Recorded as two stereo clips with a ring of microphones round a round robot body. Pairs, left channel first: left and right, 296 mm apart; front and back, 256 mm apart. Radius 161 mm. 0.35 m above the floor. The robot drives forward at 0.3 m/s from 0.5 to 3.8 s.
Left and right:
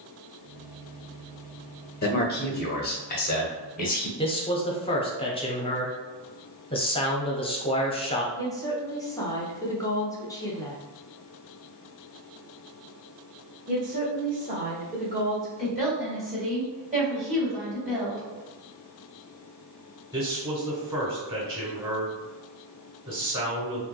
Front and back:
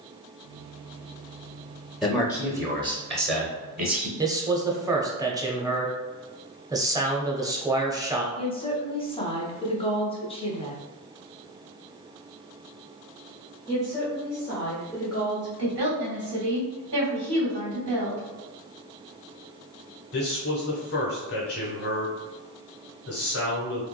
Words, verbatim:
That marquee of yours, I said, is he? This was the first that Jim heard. The sound of the squire's shot. He had certainly sighed for the gods which he had left. He had certainly sighed for the gods. They built then a city, therefore he would learn to build. This was the first that Jim heard. The sound of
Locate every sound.
2.0 s a man speaking: 90° left, 0.9 m; by 4.1 s 140° left, 1.0 m
4.2 s a man speaking: 125° left, 0.8 m
8.4 s a woman speaking: 30° left, 0.9 m
13.7 s a woman speaking: 70° right, 1.5 m
15.6 s a woman speaking: 150° right, 2.0 m
20.1 s a man speaking: 15° right, 1.4 m